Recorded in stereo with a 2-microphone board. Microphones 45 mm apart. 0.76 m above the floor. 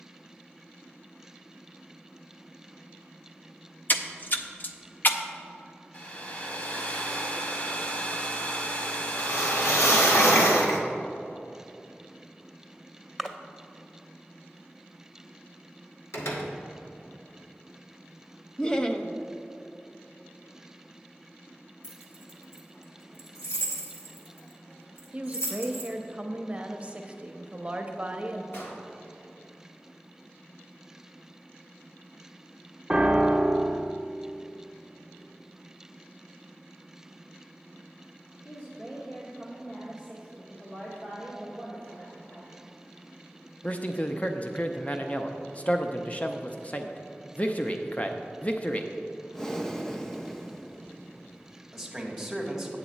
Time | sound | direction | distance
3.9 | a splash | 45° left (ahead or behind) | 0.5 m
5.9 | a hair dryer | 40° left (ahead or behind) | 1.1 m
9.2 | a whoosh | 80° left | 1.2 m
13.2 | a splash | 5° left (ahead or behind) | 0.5 m
16.1 | a door slam | 70° left (ahead or behind) | 1.2 m
18.6 | laughter | 20° left (ahead or behind) | 0.6 m
21.8 | keys jangling | 65° left (ahead or behind) | 1.5 m
25.1 | a woman speaking | 30° right (ahead or behind) | 0.8 m
28.5 | an explosion | 50° left (ahead or behind) | 2 m
32.9 | a piano | 15° right (ahead or behind) | 0.5 m
38.5 | a woman speaking | 40° left (ahead or behind) | 1.7 m
43.6 | a man speaking | 30° left (ahead or behind) | 0.5 m
49.3 | breathing | 15° left (ahead or behind) | 0.6 m
51.7 | a man speaking | 5° right (ahead or behind) | 1.6 m